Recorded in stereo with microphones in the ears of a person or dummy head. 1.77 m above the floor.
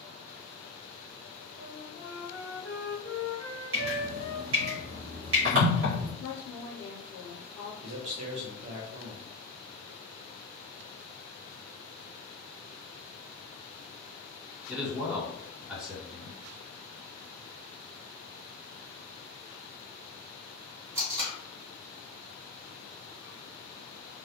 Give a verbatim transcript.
He's upstairs in the back room. It is well, I said to him.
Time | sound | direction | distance
1.6 | a flute | 45° right (ahead or behind) | 1.4 m
3.7 | dripping | 55° right (ahead or behind) | 0.9 m
6.2 | a woman speaking | 20° left (ahead or behind) | 1.3 m
7.8 | a man speaking | 40° right (ahead or behind) | 0.7 m
14.7 | a man speaking | centre (ahead or behind) | 1.3 m
20.9 | tape being pulled | 15° right (ahead or behind) | 1.3 m